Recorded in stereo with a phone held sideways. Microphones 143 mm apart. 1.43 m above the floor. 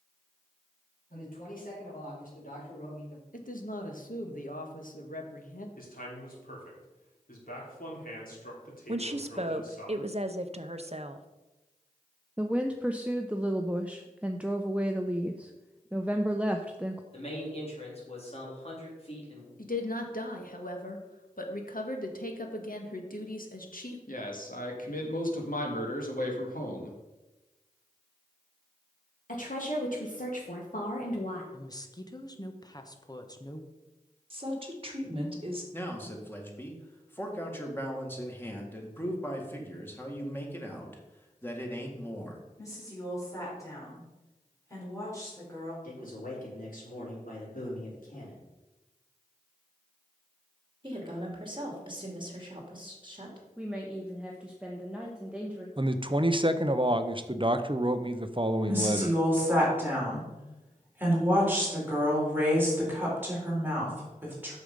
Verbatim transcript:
On the twenty-second of August, the doctor wrote me the It does not assume the office of reprehend. His timing was perfect. His back-flung hand struck the When table she and drove it spoke, it aside. was as if to herself. The wind pursued the little bush and drove away the leaves. November left, then The main entrance was some hundred feet in She did not die, however, but recovered to take up again her duties as chief. Yes, I commit most of my murders away from home. A treasure which we search for far and wide. No mosquitoes, no passports, no. Such a treatment is. Now, said Fletchby, fork out your balance in hand and prove by figures how you make it out that it ain't more. Missus Yule sat down and watched the girl. It was awakened next morning by the booming of the cannon. She had gone up herself as soon as her shop was shut. We may even have to spend the night in danger. On the twenty-second of August, the doctor wrote me the following Missus letter. Yule sat down and watched the girl raise the cup to her mouth with tr-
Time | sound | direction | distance
1.1 | a man speaking | 80° left | 5 m
3.3 | a man speaking | 70° left (ahead or behind) | 1.4 m
5.8 | a man speaking | 80° left | 3.5 m
8.9 | a woman speaking | 50° right (ahead or behind) | 0.7 m
12.4 | a woman speaking | 10° right (ahead or behind) | 0.5 m
17.1 | a man speaking | 45° left (ahead or behind) | 3.5 m
19.6 | a woman speaking | 80° left | 1.5 m
24.1 | a man speaking | 70° left (ahead or behind) | 1.8 m
29.3 | a woman speaking | 70° left (ahead or behind) | 1.4 m
31.5 | a woman speaking | 25° left (ahead or behind) | 1.0 m
34.3 | a woman speaking | 40° right (ahead or behind) | 1.9 m
35.7 | a man speaking | 15° left (ahead or behind) | 1.7 m
42.6 | a woman speaking | 20° left (ahead or behind) | 4.5 m
45.8 | a man speaking | 75° left (ahead or behind) | 4 m
50.8 | a woman speaking | 35° right (ahead or behind) | 2.5 m
53.6 | a woman speaking | 10° right (ahead or behind) | 1.1 m
55.8 | a man speaking | 35° right (ahead or behind) | 0.7 m
58.7 | a woman speaking | 15° right (ahead or behind) | 3.5 m